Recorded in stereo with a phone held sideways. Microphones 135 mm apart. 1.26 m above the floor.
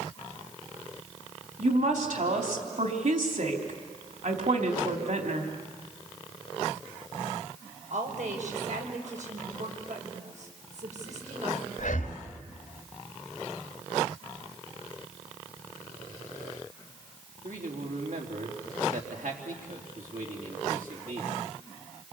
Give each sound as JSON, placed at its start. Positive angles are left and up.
{"t": 1.6, "sound": "a woman speaking", "side_deg": -70, "distance_m": 3.5}
{"t": 7.9, "sound": "a woman speaking", "side_deg": -65, "distance_m": 5.0}
{"t": 11.8, "sound": "breathing", "side_deg": 75, "distance_m": 3.0}
{"t": 17.4, "sound": "a man speaking", "side_deg": -80, "distance_m": 3.5}